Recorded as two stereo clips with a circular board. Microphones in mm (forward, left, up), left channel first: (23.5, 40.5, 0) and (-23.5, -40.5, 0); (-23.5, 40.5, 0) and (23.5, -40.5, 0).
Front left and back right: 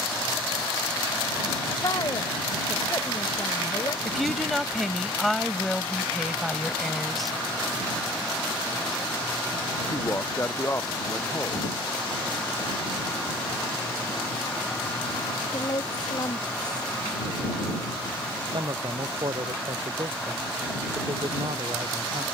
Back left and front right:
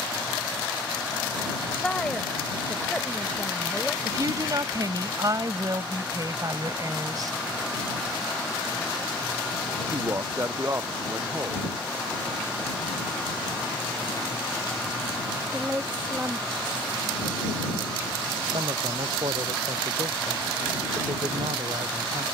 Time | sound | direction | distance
1.8 | a woman speaking | 45° left | ?
4.0 | a woman speaking | 30° right | ?
9.9 | a man speaking | 5° right | ?
15.5 | a woman speaking | 10° left | ?
18.5 | a man speaking | 85° right | ?